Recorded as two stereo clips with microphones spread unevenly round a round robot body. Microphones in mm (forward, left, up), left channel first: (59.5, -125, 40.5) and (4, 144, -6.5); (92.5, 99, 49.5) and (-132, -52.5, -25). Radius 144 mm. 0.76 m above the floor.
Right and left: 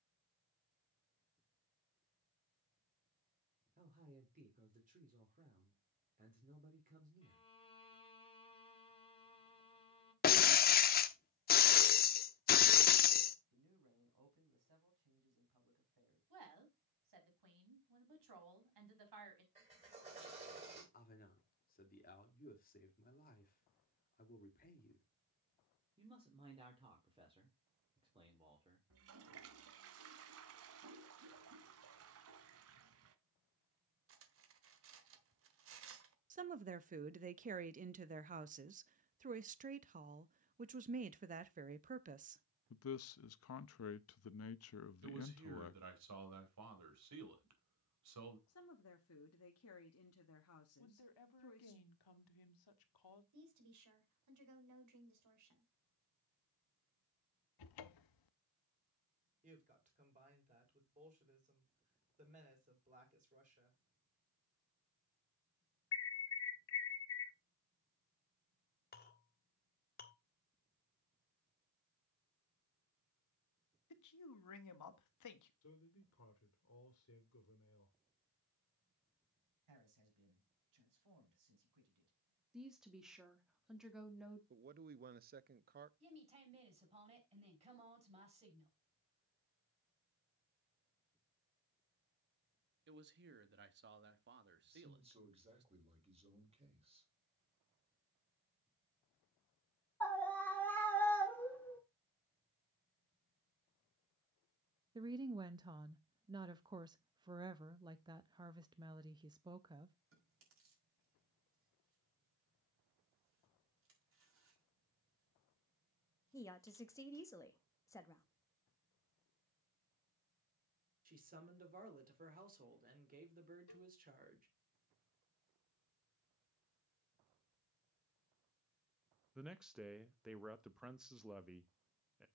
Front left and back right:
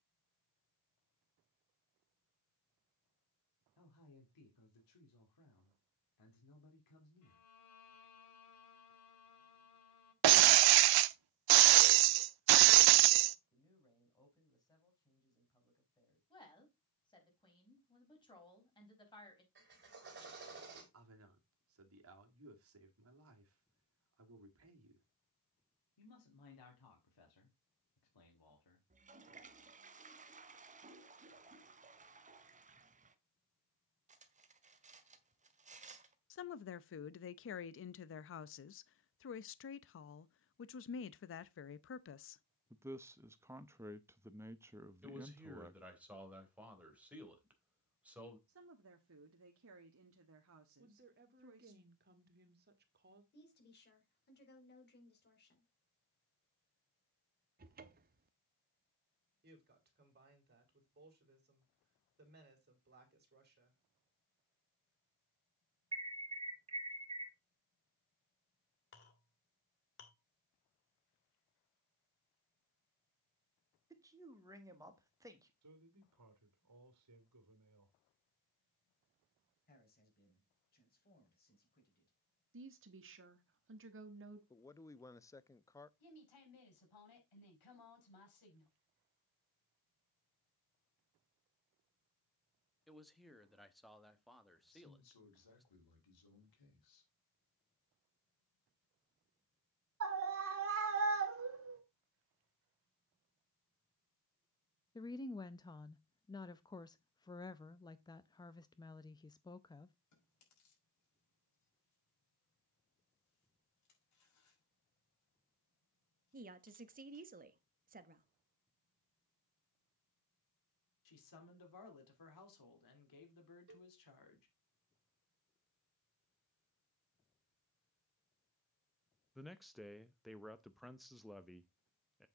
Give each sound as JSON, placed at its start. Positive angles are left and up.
{"t": 3.8, "sound": "a man speaking", "azimuth_deg": 45, "distance_m": 2.5}
{"t": 7.2, "sound": "a violin", "azimuth_deg": -5, "distance_m": 1.8}
{"t": 10.2, "sound": "breaking glass", "azimuth_deg": -135, "distance_m": 0.6}
{"t": 13.5, "sound": "a man speaking", "azimuth_deg": 110, "distance_m": 5.0}
{"t": 16.3, "sound": "a woman speaking", "azimuth_deg": 110, "distance_m": 4.5}
{"t": 19.6, "sound": "a drill", "azimuth_deg": 170, "distance_m": 4.5}
{"t": 20.9, "sound": "a man speaking", "azimuth_deg": -140, "distance_m": 2.0}
{"t": 26.0, "sound": "a man speaking", "azimuth_deg": 35, "distance_m": 2.5}
{"t": 28.9, "sound": "a toilet flushing", "azimuth_deg": 145, "distance_m": 1.0}
{"t": 34.1, "sound": "cutlery clinking", "azimuth_deg": 150, "distance_m": 1.5}
{"t": 36.3, "sound": "a woman speaking", "azimuth_deg": 75, "distance_m": 0.6}
{"t": 42.7, "sound": "a man speaking", "azimuth_deg": -90, "distance_m": 0.6}
{"t": 45.0, "sound": "a man speaking", "azimuth_deg": 130, "distance_m": 3.0}
{"t": 48.5, "sound": "a woman speaking", "azimuth_deg": -120, "distance_m": 1.2}
{"t": 50.8, "sound": "a woman speaking", "azimuth_deg": -95, "distance_m": 1.7}
{"t": 53.3, "sound": "a woman speaking", "azimuth_deg": 90, "distance_m": 3.5}
{"t": 57.6, "sound": "a cupboard door", "azimuth_deg": -95, "distance_m": 0.7}
{"t": 59.4, "sound": "a woman speaking", "azimuth_deg": 165, "distance_m": 4.5}
{"t": 65.9, "sound": "an alarm", "azimuth_deg": -110, "distance_m": 1.6}
{"t": 68.9, "sound": "a clink", "azimuth_deg": -20, "distance_m": 2.0}
{"t": 73.9, "sound": "a man speaking", "azimuth_deg": -80, "distance_m": 1.5}
{"t": 75.6, "sound": "a man speaking", "azimuth_deg": -125, "distance_m": 2.0}
{"t": 79.7, "sound": "a man speaking", "azimuth_deg": 95, "distance_m": 5.0}
{"t": 82.5, "sound": "a woman speaking", "azimuth_deg": -175, "distance_m": 1.1}
{"t": 84.5, "sound": "a man speaking", "azimuth_deg": 125, "distance_m": 0.5}
{"t": 86.0, "sound": "a woman speaking", "azimuth_deg": 35, "distance_m": 5.5}
{"t": 92.9, "sound": "a man speaking", "azimuth_deg": 135, "distance_m": 1.4}
{"t": 94.6, "sound": "a man speaking", "azimuth_deg": 35, "distance_m": 4.0}
{"t": 100.0, "sound": "a scream", "azimuth_deg": -165, "distance_m": 2.5}
{"t": 105.0, "sound": "a woman speaking", "azimuth_deg": 125, "distance_m": 0.6}
{"t": 110.1, "sound": "chewing", "azimuth_deg": 60, "distance_m": 5.5}
{"t": 116.3, "sound": "a woman speaking", "azimuth_deg": -165, "distance_m": 1.1}
{"t": 121.0, "sound": "a man speaking", "azimuth_deg": 45, "distance_m": 3.0}
{"t": 123.7, "sound": "a cowbell", "azimuth_deg": -100, "distance_m": 1.1}
{"t": 129.3, "sound": "a man speaking", "azimuth_deg": 165, "distance_m": 0.5}